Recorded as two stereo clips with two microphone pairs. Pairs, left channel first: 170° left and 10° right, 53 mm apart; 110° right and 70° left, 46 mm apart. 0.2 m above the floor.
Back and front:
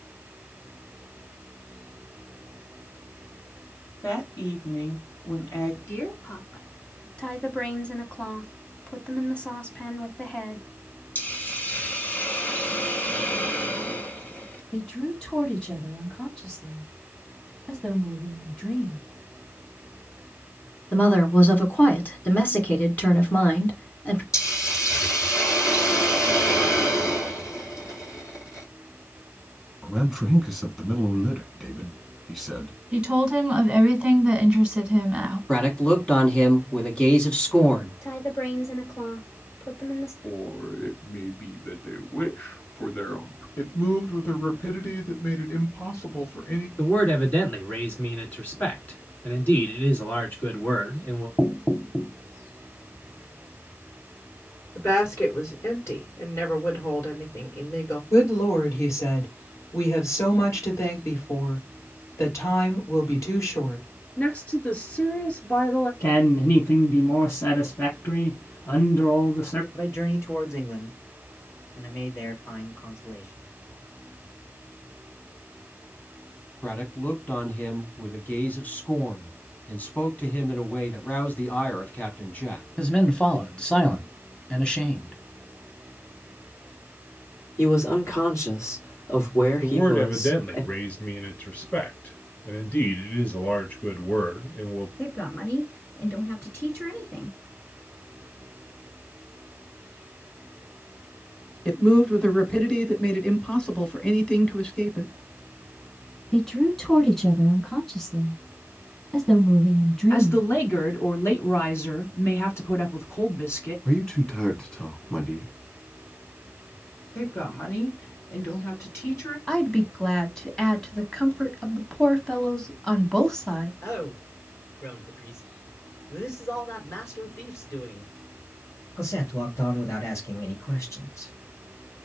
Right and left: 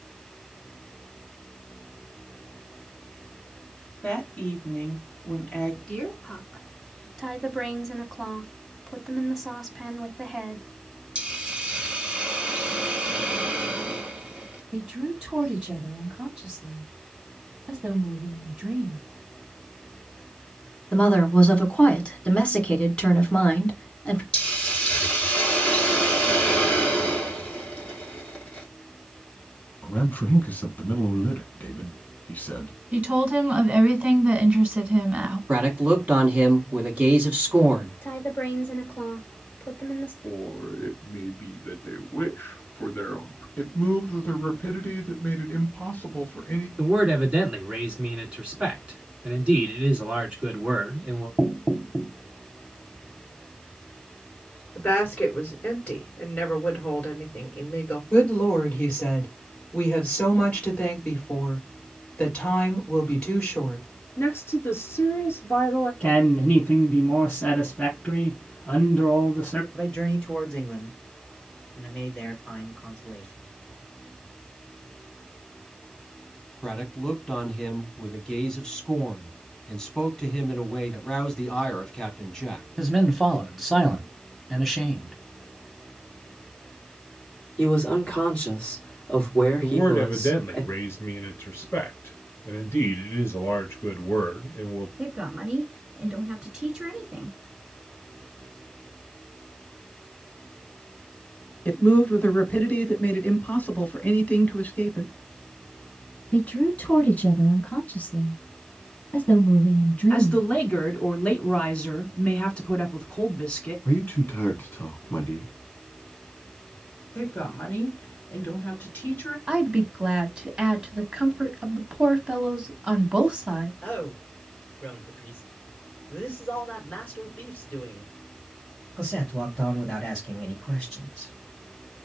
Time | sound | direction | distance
4.0 | a woman speaking | 175° left | 3 m
5.9 | a woman speaking | 175° left | 2.5 m
7.2 | a woman speaking | 150° left | 1.0 m
11.2 | a hiss | 125° left | 1.1 m
14.7 | a woman speaking | 115° left | 1.6 m
20.9 | a woman speaking | 165° right | 1.8 m
24.3 | a hiss | straight behind | 3 m
29.8 | a man speaking | 115° right | 1.6 m
32.9 | a woman speaking | 55° left | 1.7 m
35.5 | a man speaking | 110° left | 1.7 m
38.0 | a woman speaking | 160° right | 3 m
40.2 | a man speaking | 145° right | 2.5 m
43.6 | a man speaking | 160° right | 2.5 m
46.8 | a man speaking | 125° left | 2.5 m
51.4 | knocking | 155° left | 0.7 m
54.8 | a woman speaking | 165° right | 3 m
58.1 | a woman speaking | 175° right | 3 m
64.2 | a woman speaking | 130° right | 2.5 m
66.0 | a woman speaking | straight behind | 2 m
69.7 | a man speaking | 175° left | 3 m
76.6 | a man speaking | 175° right | 1.3 m
82.8 | a man speaking | 150° left | 1.0 m
87.6 | a man speaking | 175° right | 3 m
89.6 | a man speaking | 135° right | 3 m
95.0 | a woman speaking | 135° left | 2.5 m
101.7 | a man speaking | 135° right | 1.2 m
106.3 | a woman speaking | 110° right | 1.5 m
110.1 | a woman speaking | 175° right | 1.9 m
113.8 | a man speaking | 135° right | 2 m
117.2 | a woman speaking | 160° right | 3 m
119.5 | a woman speaking | 110° left | 1.1 m
123.8 | a man speaking | 165° right | 3 m
129.0 | a man speaking | 160° left | 3 m